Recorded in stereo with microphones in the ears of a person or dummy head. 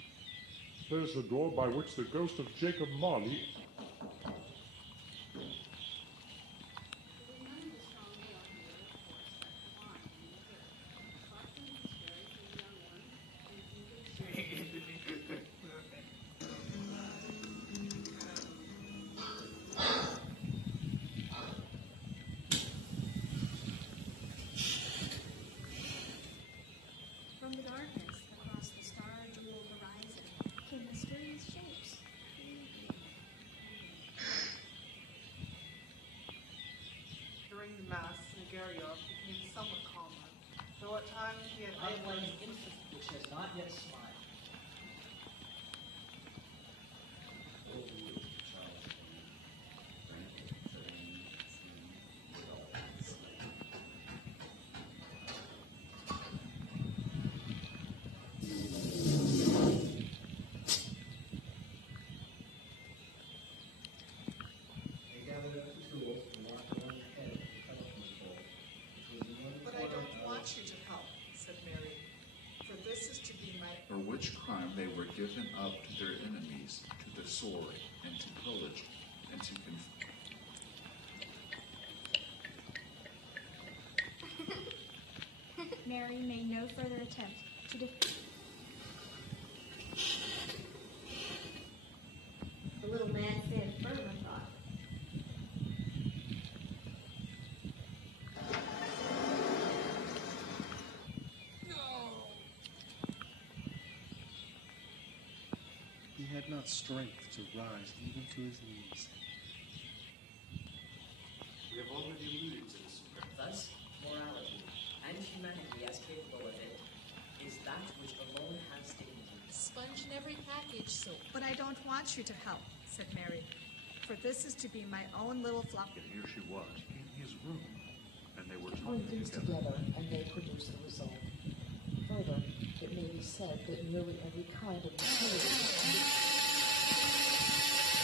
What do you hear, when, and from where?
0.9 s a man speaking: 25° right (ahead or behind), 0.6 m
3.5 s knocking: 85° right, 7.5 m
5.3 s a cupboard door: 80° right, 6.5 m
7.2 s a woman speaking: 35° right (ahead or behind), 3 m
14.2 s laughter: 5° left (ahead or behind), 1.4 m
16.4 s a guitar: 70° left (ahead or behind), 0.8 m
19.2 s breathing: 40° right (ahead or behind), 3.5 m
22.5 s writing: 65° right (ahead or behind), 6.5 m
27.4 s a woman speaking: 80° left, 1.7 m
34.2 s a cough: 75° right (ahead or behind), 2.5 m
37.5 s a woman speaking: 5° left (ahead or behind), 2.5 m
41.8 s a man speaking: 15° right (ahead or behind), 3.5 m
47.6 s a man speaking: 80° right, 8.5 m
52.3 s running footsteps: 80° right, 6.5 m
55.0 s a sliding door: 45° right (ahead or behind), 3 m
58.4 s tape being pulled: 70° left (ahead or behind), 2 m
65.1 s a man speaking: 90° right, 6 m
69.7 s a woman speaking: 75° right (ahead or behind), 2 m
73.9 s a man speaking: 60° left (ahead or behind), 1.8 m
80.0 s dripping: 5° left (ahead or behind), 0.5 m
84.2 s a giggle: 5° left (ahead or behind), 1.4 m
85.8 s a woman speaking: 50° left (ahead or behind), 0.9 m
88.0 s writing: 10° right (ahead or behind), 4 m
92.8 s a woman speaking: 50° right (ahead or behind), 2 m
98.4 s a sliding door: 65° left (ahead or behind), 0.9 m
101.6 s a man speaking: 60° right (ahead or behind), 0.8 m
106.2 s a man speaking: 35° right (ahead or behind), 0.6 m
111.7 s a man speaking: 20° right (ahead or behind), 3 m
113.3 s a man speaking: 65° left (ahead or behind), 2.5 m
119.5 s a woman speaking: 35° right (ahead or behind), 1.0 m
121.3 s a woman speaking: 65° left (ahead or behind), 0.6 m
126.0 s a man speaking: 5° left (ahead or behind), 1.0 m
128.6 s a woman speaking: 30° left (ahead or behind), 1.6 m
135.0 s a drill: 25° right (ahead or behind), 1.5 m